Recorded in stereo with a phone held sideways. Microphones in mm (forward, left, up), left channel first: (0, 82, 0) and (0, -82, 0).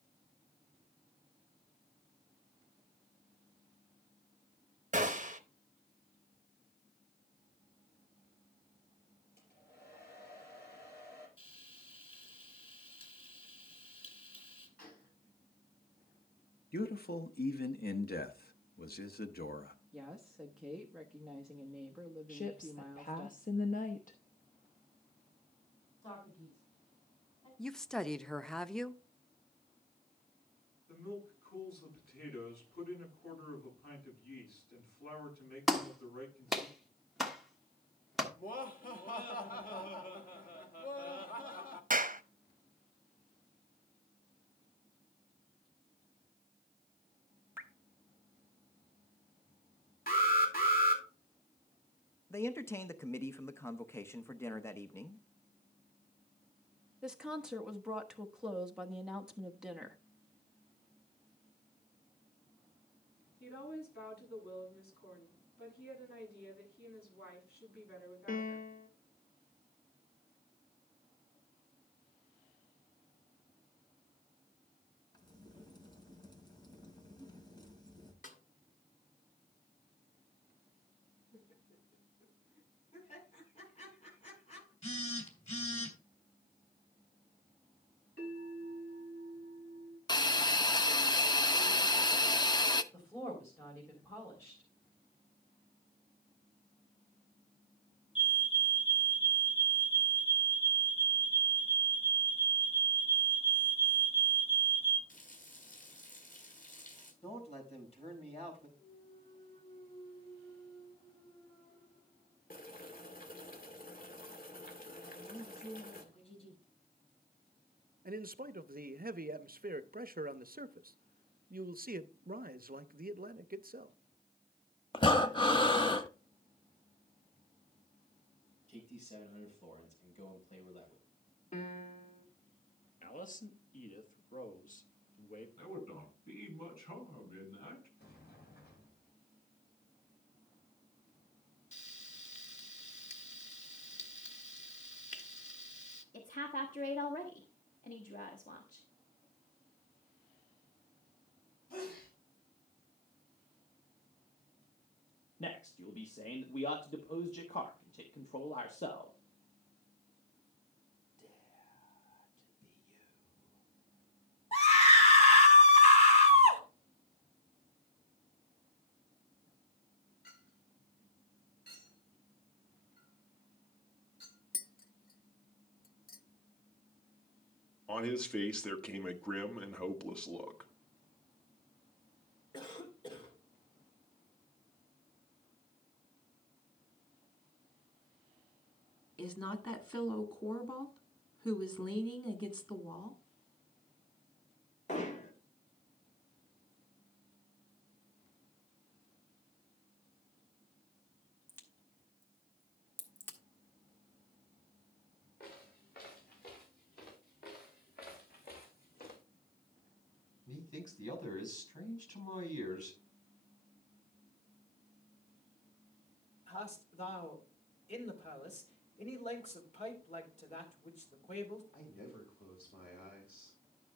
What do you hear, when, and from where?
4.9 s a gunshot: 50° right (ahead or behind), 0.8 m
9.4 s a hair dryer: 80° left, 5.5 m
11.4 s frying: 35° left (ahead or behind), 3.5 m
14.8 s a gunshot: 70° left (ahead or behind), 6.5 m
16.7 s a man speaking: 70° left (ahead or behind), 0.9 m
19.9 s a woman speaking: 5° right (ahead or behind), 1.0 m
22.3 s a woman speaking: 55° left (ahead or behind), 0.8 m
26.0 s a man speaking: 40° left (ahead or behind), 2.5 m
27.6 s a woman speaking: 5° left (ahead or behind), 0.5 m
30.9 s a man speaking: 80° left, 7.5 m
35.7 s a clap: centre (ahead or behind), 1.4 m
38.4 s laughter: 60° left (ahead or behind), 1.5 m
41.9 s a clap: 55° right (ahead or behind), 0.7 m
47.6 s dripping: 15° right (ahead or behind), 1.2 m
50.1 s an alarm: 65° left (ahead or behind), 2.5 m
52.3 s a man speaking: 15° left (ahead or behind), 0.7 m
57.0 s a woman speaking: 5° right (ahead or behind), 1.3 m
63.4 s a woman speaking: 85° left, 6.5 m
68.3 s a piano: 55° left (ahead or behind), 0.8 m
75.1 s a crack: 25° left (ahead or behind), 1.8 m
78.2 s a snare drum: 50° left (ahead or behind), 1.5 m
81.3 s laughter: 45° left (ahead or behind), 8.5 m
84.8 s a phone buzzing: 45° left (ahead or behind), 2.5 m
88.2 s a bell: 85° left, 6 m
90.1 s a hiss: 25° left (ahead or behind), 0.6 m
92.9 s a woman speaking: 15° left (ahead or behind), 3.5 m
98.2 s a fire alarm: 35° left (ahead or behind), 1.9 m
105.1 s a running tap: 55° left (ahead or behind), 3 m
107.2 s a man speaking: 40° left (ahead or behind), 4.5 m
108.8 s a clunk: 65° left (ahead or behind), 8.5 m
112.5 s boiling: 60° left (ahead or behind), 2 m
115.0 s a woman speaking: 40° left (ahead or behind), 6 m
118.0 s a man speaking: 65° right (ahead or behind), 0.6 m
124.9 s breathing: 30° left (ahead or behind), 0.7 m
128.7 s a man speaking: 45° left (ahead or behind), 4.5 m
131.5 s a piano: 50° left (ahead or behind), 1.5 m
133.0 s a man speaking: 55° left (ahead or behind), 1.4 m
135.6 s a man speaking: 60° left (ahead or behind), 8 m
138.0 s a sliding door: 80° left, 3 m
141.7 s frying: 45° left (ahead or behind), 1.5 m
146.1 s a woman speaking: 55° left (ahead or behind), 1.2 m
151.7 s a sneeze: 70° left (ahead or behind), 6.5 m
155.4 s a man speaking: 45° left (ahead or behind), 1.2 m
161.2 s whispering: 50° left (ahead or behind), 5 m
164.5 s a scream: 45° left (ahead or behind), 3 m
170.2 s a clink: 85° left, 3.5 m
174.5 s tapping: 65° left (ahead or behind), 0.5 m
177.9 s a man speaking: 5° left (ahead or behind), 1.6 m
182.5 s a cough: 30° left (ahead or behind), 2.5 m
189.2 s a woman speaking: 25° left (ahead or behind), 1.7 m
194.9 s hammering: 45° left (ahead or behind), 1.6 m
201.5 s a crack: 15° left (ahead or behind), 1.4 m
205.4 s footsteps: 70° left (ahead or behind), 6 m; by 209.2 s 65° left (ahead or behind), 1.9 m
210.5 s a man speaking: 50° left (ahead or behind), 5 m
216.5 s a man speaking: 45° left (ahead or behind), 3.5 m
221.7 s a man speaking: 75° left (ahead or behind), 3 m